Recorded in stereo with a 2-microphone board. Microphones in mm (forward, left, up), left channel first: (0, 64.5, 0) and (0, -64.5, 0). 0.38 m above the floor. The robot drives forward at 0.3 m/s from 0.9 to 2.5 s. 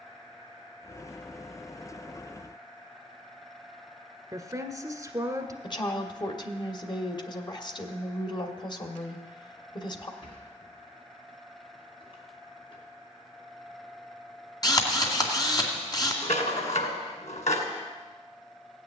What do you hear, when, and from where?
4.3 s a woman speaking: 25° right (ahead or behind), 1.4 m
5.6 s a woman speaking: 40° left (ahead or behind), 1.3 m
10.2 s a sliding door: 50° left (ahead or behind), 3 m
14.6 s a drill: 35° left (ahead or behind), 2.5 m
16.2 s a rattle: 75° left (ahead or behind), 2 m